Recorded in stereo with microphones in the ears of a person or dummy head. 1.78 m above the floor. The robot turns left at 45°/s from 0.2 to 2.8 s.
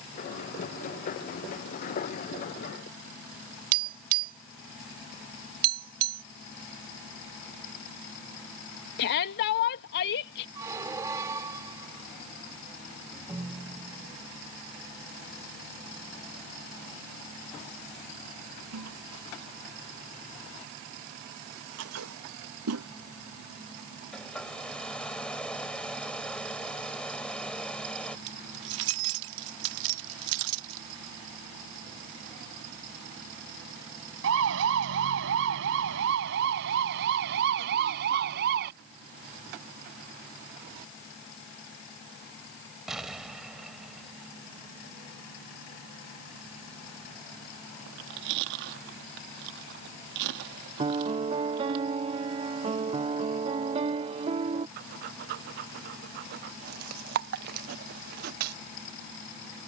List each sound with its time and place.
3.7 s tapping: 50° right (ahead or behind)
9.0 s a shout: 60° left (ahead or behind)
10.6 s a squeak: 15° right (ahead or behind)
13.1 s a ringtone: 10° right (ahead or behind)
18.7 s a toilet flushing: 85° right
24.1 s a hair dryer: 10° left (ahead or behind)
28.3 s keys jangling: 65° right (ahead or behind)
34.2 s a siren: 65° right (ahead or behind); by 38.7 s 50° right (ahead or behind)
42.9 s an explosion: centre (ahead or behind)
47.9 s chewing: 60° right (ahead or behind)
50.8 s a piano: 25° right (ahead or behind)
54.8 s breathing: 45° right (ahead or behind)